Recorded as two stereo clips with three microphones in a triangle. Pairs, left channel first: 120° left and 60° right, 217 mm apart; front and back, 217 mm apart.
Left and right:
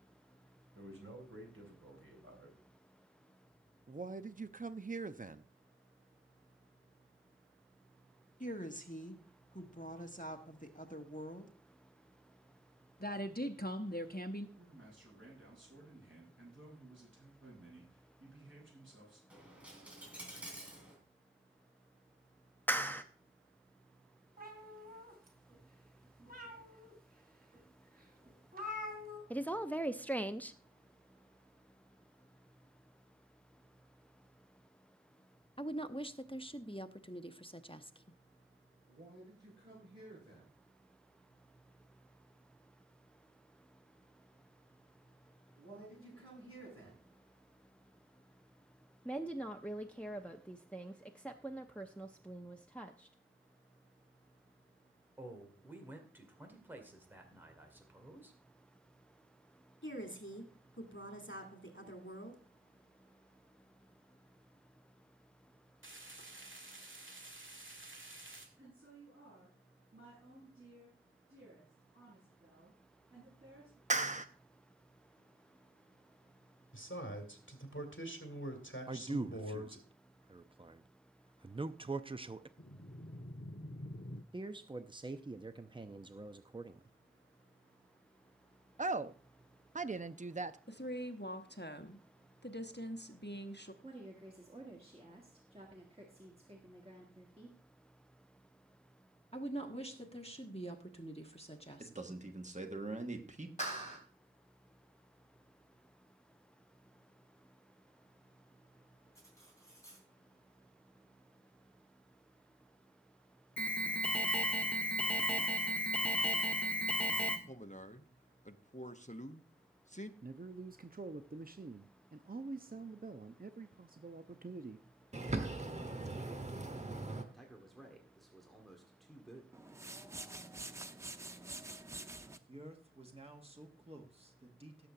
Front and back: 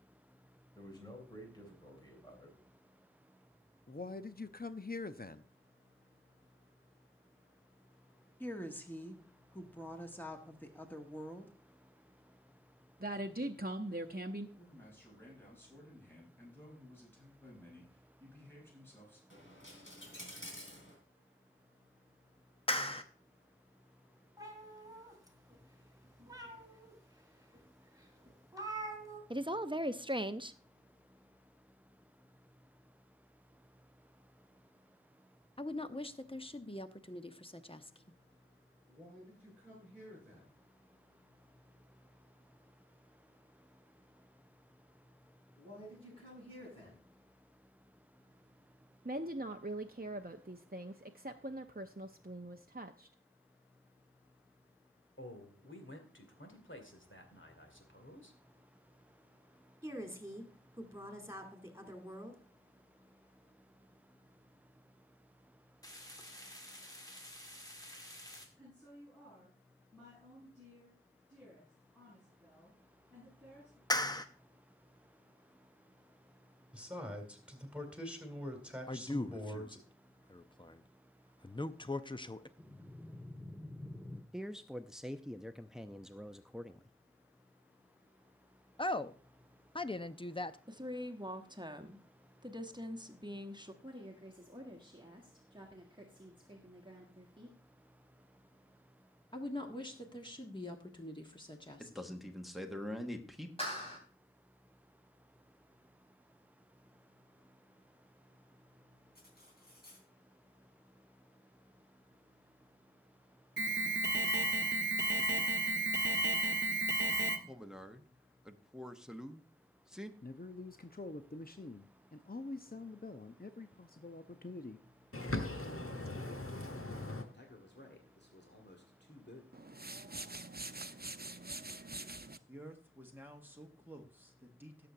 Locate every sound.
0.8 s a man speaking: 70° right, 3.5 m
3.9 s a man speaking: 25° right, 0.7 m
8.4 s a woman speaking: 80° left, 1.5 m
13.0 s a woman speaking: 150° left, 0.8 m
14.6 s a man speaking: 80° right, 6 m
19.3 s a dropped coin: 25° left, 3 m
22.7 s a clap: 45° left, 0.9 m
24.4 s a cat meowing: 105° right, 2.5 m
29.3 s a woman speaking: 170° right, 0.6 m
35.6 s a woman speaking: 60° left, 0.8 m
38.9 s a man speaking: 95° right, 9 m
45.6 s a man speaking: 65° right, 7.5 m
49.0 s a woman speaking: 160° right, 0.6 m
55.2 s a man speaking: 20° left, 2.5 m
59.8 s a woman speaking: 105° left, 2.5 m
65.8 s frying: 70° right, 2 m
68.6 s a woman speaking: 85° right, 8 m
73.9 s a clap: 60° right, 0.8 m
76.7 s a man speaking: 95° left, 2 m
78.9 s a man speaking: 35° right, 0.6 m
82.6 s breathing: 80° left, 0.6 m
84.3 s a man speaking: 95° right, 0.5 m
88.8 s a woman speaking: 50° right, 0.5 m
90.7 s a woman speaking: 115° left, 1.0 m
93.8 s a woman speaking: 115° right, 1.7 m
99.3 s a woman speaking: 65° left, 1.5 m
101.8 s a man speaking: 90° right, 1.3 m
103.6 s a clap: 65° left, 3.5 m
109.2 s cutlery clinking: 45° left, 3.5 m
113.6 s an alarm: 155° right, 1.1 m
117.5 s a man speaking: 95° left, 0.8 m
120.2 s a man speaking: 30° right, 0.6 m
125.1 s a bird: straight ahead, 1.3 m
127.3 s a man speaking: 30° left, 1.8 m
129.5 s a whoosh: 135° right, 0.6 m
132.5 s a man speaking: 105° right, 1.4 m